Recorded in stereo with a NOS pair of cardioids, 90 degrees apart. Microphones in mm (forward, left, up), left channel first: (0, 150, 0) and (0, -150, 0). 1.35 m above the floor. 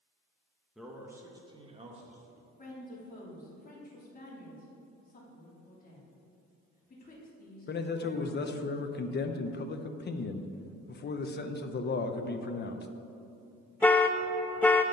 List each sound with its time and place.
0.8 s a man speaking: straight ahead, 1.2 m; by 2.5 s 30° right, 1.7 m
2.6 s a woman speaking: 30° left, 3 m
7.7 s a man speaking: 35° left, 0.8 m
13.8 s an alarm: 5° left, 0.6 m